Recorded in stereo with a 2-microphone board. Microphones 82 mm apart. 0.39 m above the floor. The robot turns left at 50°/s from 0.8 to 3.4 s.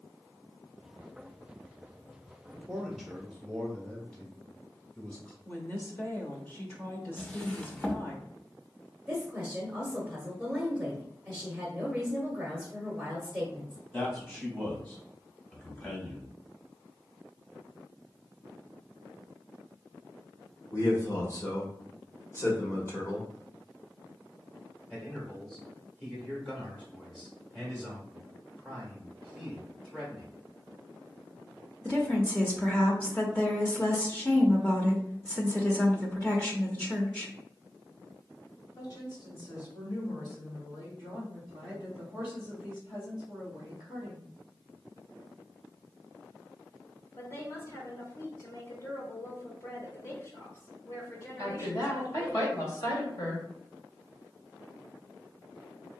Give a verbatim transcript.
Furniture was more than empty. It was. When this failed, she tried to steal his pride. This question also puzzled the landlady, as she had no reasonable grounds for her wild statements. That's what she was, a companion. We have thought so, said the mud turtle. At intervals, he could hear Gunnar's voice, and his own, crying, pleading, threatening. The difference is, perhaps, that there is less shame about it, since it is under the protection of the church. Such instances were numerous in the Middle Age. John replied that the horses of these peasants were away carting. But they must have enough wheat to make a durable loaf of bread at the bake shops, where for generations... After that, I quite lost sight of her.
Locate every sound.
2.5 s a man speaking: 5° right (ahead or behind), 1.4 m; by 5.3 s 10° left (ahead or behind), 1.4 m
5.5 s a woman speaking: 25° left (ahead or behind), 0.9 m
7.2 s a drawer: 10° left (ahead or behind), 0.6 m
9.1 s a woman speaking: 5° right (ahead or behind), 1.2 m
13.9 s a man speaking: 20° left (ahead or behind), 1.9 m
20.7 s a man speaking: 40° left (ahead or behind), 1.3 m
24.9 s a man speaking: 10° left (ahead or behind), 1.2 m
31.9 s a woman speaking: 15° left (ahead or behind), 0.8 m
38.8 s a woman speaking: 50° left (ahead or behind), 2.5 m
41.0 s a woman speaking: 55° left (ahead or behind), 2.5 m
47.2 s a woman speaking: 30° left (ahead or behind), 1.1 m
51.4 s a woman speaking: 50° left (ahead or behind), 1.7 m